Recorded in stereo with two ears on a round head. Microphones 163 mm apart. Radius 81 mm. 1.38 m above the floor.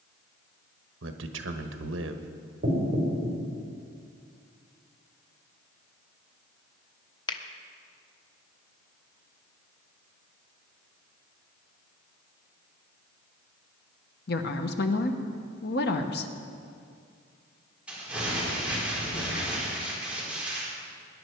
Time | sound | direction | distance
1.0 | a man speaking | 75° right (ahead or behind) | 1.2 m
2.6 | knocking | 45° right (ahead or behind) | 3.5 m
7.3 | a finger snap | 25° left (ahead or behind) | 0.9 m
14.3 | a woman speaking | 60° left (ahead or behind) | 1.2 m
17.9 | crumpling | 5° right (ahead or behind) | 3.5 m